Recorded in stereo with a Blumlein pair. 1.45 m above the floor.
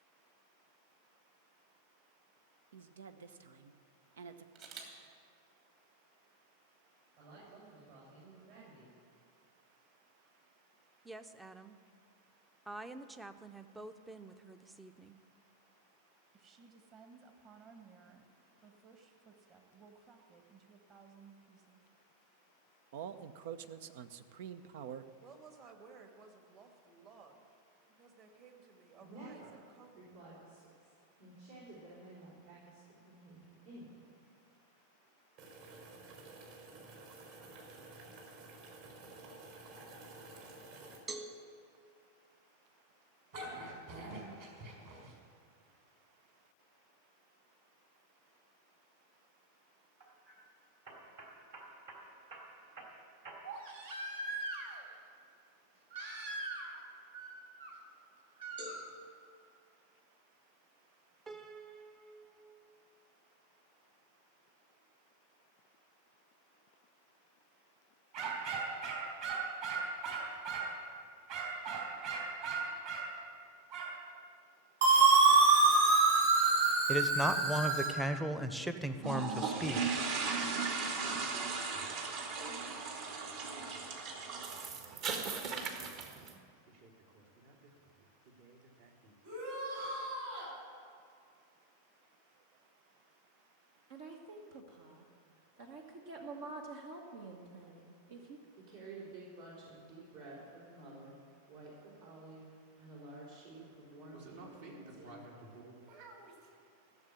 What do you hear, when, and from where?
2.7 s a woman speaking: 65° right, 0.9 m
4.5 s a camera shutter: 40° right, 3 m
7.2 s a man speaking: 55° right, 6.5 m
11.1 s a woman speaking: 5° right, 0.7 m
16.3 s a woman speaking: 30° right, 1.8 m
22.9 s a man speaking: 55° right, 0.7 m
25.2 s a woman speaking: 40° right, 2.5 m
29.0 s a woman speaking: 60° right, 4.5 m
35.4 s boiling: 55° right, 4.5 m
41.1 s a cowbell: 15° right, 1.5 m
43.3 s a dog barking: 55° right, 5 m
50.0 s hammering: 55° right, 3 m
53.4 s a baby crying: 65° right, 2 m
58.6 s a cowbell: 70° right, 5.5 m
61.3 s a piano: 25° right, 1.1 m
68.1 s a dog barking: 45° right, 4.5 m
74.8 s a siren: 65° right, 5.5 m
76.9 s a man speaking: straight ahead, 0.9 m
79.0 s a toilet flushing: 50° right, 2.5 m
84.4 s an explosion: 35° right, 1.6 m
86.7 s a man speaking: 60° right, 3 m
89.2 s a shout: 50° right, 6.5 m
93.9 s a woman speaking: 55° right, 1.5 m
98.6 s a woman speaking: 60° right, 4 m
104.1 s a man speaking: 60° right, 4 m
105.8 s a child speaking: 45° right, 4 m